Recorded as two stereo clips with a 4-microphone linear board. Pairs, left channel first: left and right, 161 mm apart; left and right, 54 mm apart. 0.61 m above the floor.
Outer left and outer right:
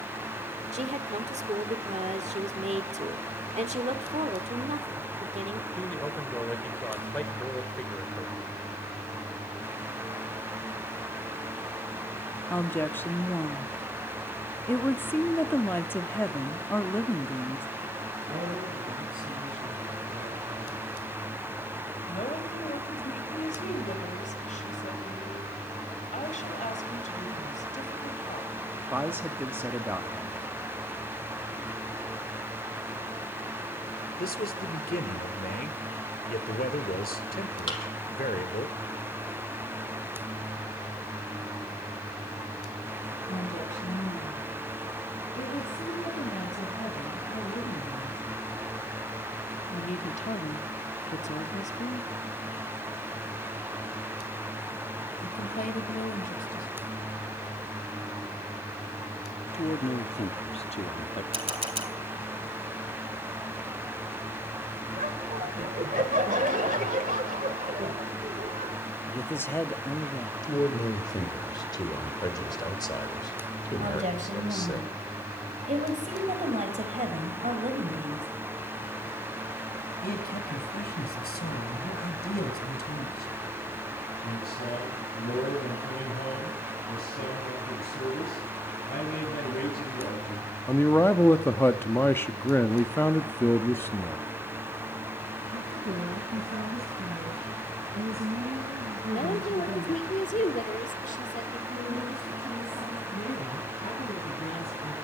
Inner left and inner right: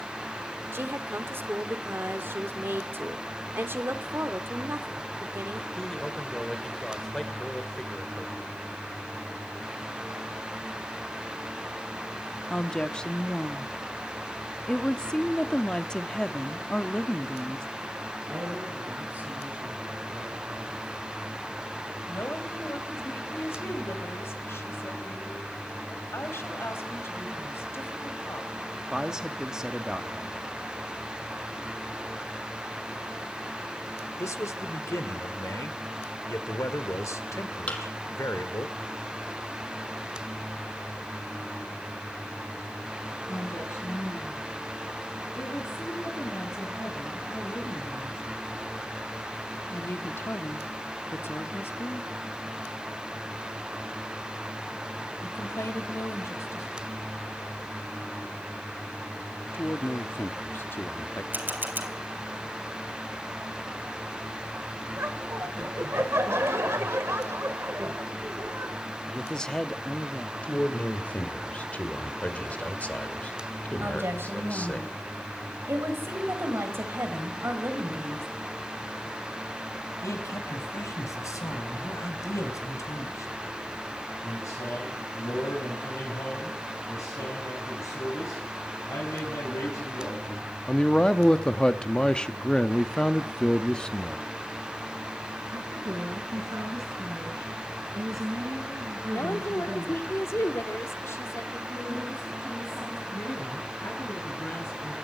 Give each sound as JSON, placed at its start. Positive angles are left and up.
{"t": 0.7, "sound": "a woman speaking", "side_deg": -45, "distance_m": 1.5}
{"t": 5.8, "sound": "a man speaking", "side_deg": 10, "distance_m": 2.0}
{"t": 12.5, "sound": "a woman speaking", "side_deg": 15, "distance_m": 0.7}
{"t": 18.3, "sound": "a man speaking", "side_deg": -35, "distance_m": 8.0}
{"t": 22.1, "sound": "a woman speaking", "side_deg": 50, "distance_m": 3.0}
{"t": 28.9, "sound": "a man speaking", "side_deg": -15, "distance_m": 1.0}
{"t": 34.2, "sound": "a man speaking", "side_deg": 70, "distance_m": 1.7}
{"t": 37.7, "sound": "a thud", "side_deg": 30, "distance_m": 4.5}
{"t": 43.3, "sound": "a woman speaking", "side_deg": 50, "distance_m": 7.5}
{"t": 49.7, "sound": "a woman speaking", "side_deg": 45, "distance_m": 0.9}
{"t": 55.2, "sound": "a woman speaking", "side_deg": 60, "distance_m": 2.5}
{"t": 59.5, "sound": "a man speaking", "side_deg": 40, "distance_m": 0.7}
{"t": 61.3, "sound": "a camera shutter", "side_deg": -35, "distance_m": 3.0}
{"t": 65.0, "sound": "laughter", "side_deg": -55, "distance_m": 2.0}
{"t": 69.1, "sound": "a man speaking", "side_deg": 15, "distance_m": 0.7}
{"t": 70.4, "sound": "a man speaking", "side_deg": 25, "distance_m": 1.9}
{"t": 73.8, "sound": "a woman speaking", "side_deg": -50, "distance_m": 4.0}
{"t": 80.0, "sound": "a man speaking", "side_deg": 75, "distance_m": 4.0}
{"t": 84.2, "sound": "a man speaking", "side_deg": 75, "distance_m": 5.0}
{"t": 90.7, "sound": "a man speaking", "side_deg": 15, "distance_m": 0.6}
{"t": 95.5, "sound": "a woman speaking", "side_deg": -75, "distance_m": 5.5}
{"t": 99.1, "sound": "a woman speaking", "side_deg": 50, "distance_m": 1.6}
{"t": 101.7, "sound": "a woman speaking", "side_deg": -35, "distance_m": 6.5}
{"t": 103.1, "sound": "a woman speaking", "side_deg": 45, "distance_m": 9.0}